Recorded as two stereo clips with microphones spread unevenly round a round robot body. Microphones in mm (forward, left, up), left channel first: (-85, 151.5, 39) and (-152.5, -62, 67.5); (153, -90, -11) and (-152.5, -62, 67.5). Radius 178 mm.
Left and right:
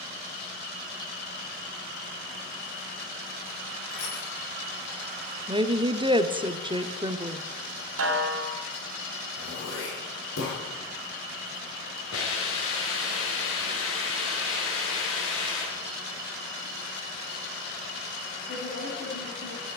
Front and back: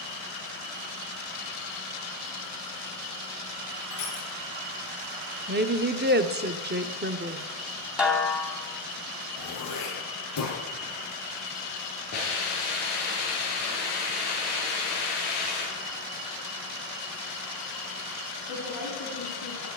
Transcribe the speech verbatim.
Maybe he did, said Jake grimly.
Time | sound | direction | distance
3.9 | crushing | 25° left | 7 m
5.5 | a woman speaking | 155° right | 0.8 m
8.0 | a snare drum | 95° right | 2 m
9.4 | throat clearing | 35° left | 5 m
12.1 | a hiss | 50° left | 5 m
18.5 | a woman speaking | 15° left | 3 m